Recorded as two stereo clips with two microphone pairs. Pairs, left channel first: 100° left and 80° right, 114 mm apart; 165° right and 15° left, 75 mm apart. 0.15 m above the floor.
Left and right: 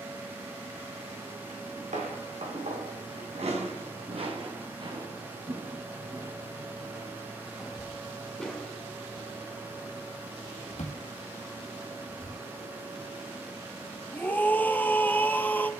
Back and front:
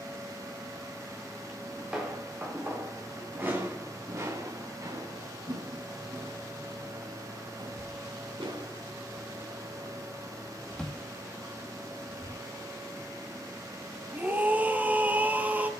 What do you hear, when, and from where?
1.5 s footsteps: 70° right, 3.5 m; by 8.7 s 20° left, 3.5 m
7.8 s a thud: 120° left, 1.9 m
14.1 s a scream: 45° left, 1.1 m